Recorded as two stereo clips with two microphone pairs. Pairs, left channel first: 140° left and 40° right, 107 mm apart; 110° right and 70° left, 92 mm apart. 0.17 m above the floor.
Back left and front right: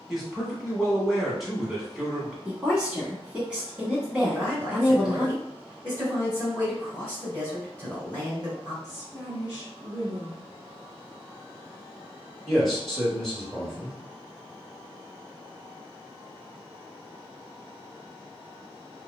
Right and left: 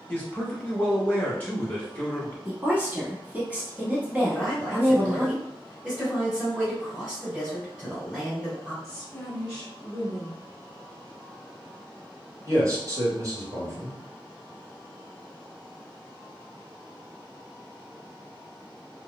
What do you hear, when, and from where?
0.1 s a man speaking: 120° right, 1.0 m
2.5 s a woman speaking: 25° left, 1.2 m
4.3 s a man speaking: 115° left, 1.6 m
8.8 s a woman speaking: 45° right, 1.6 m
12.5 s a man speaking: 50° left, 1.3 m